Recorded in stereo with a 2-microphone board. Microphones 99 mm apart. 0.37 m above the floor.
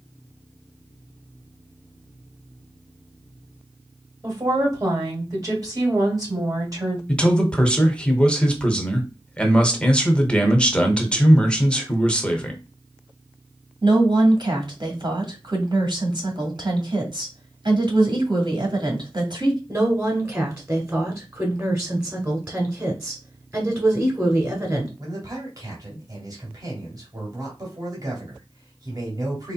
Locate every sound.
4.2 s a woman speaking: 35° right (ahead or behind), 2.5 m
7.1 s a man speaking: 10° left (ahead or behind), 0.8 m
13.8 s a woman speaking: 50° right (ahead or behind), 1.8 m
19.7 s a woman speaking: 15° right (ahead or behind), 1.5 m
25.0 s a man speaking: 40° right (ahead or behind), 1.7 m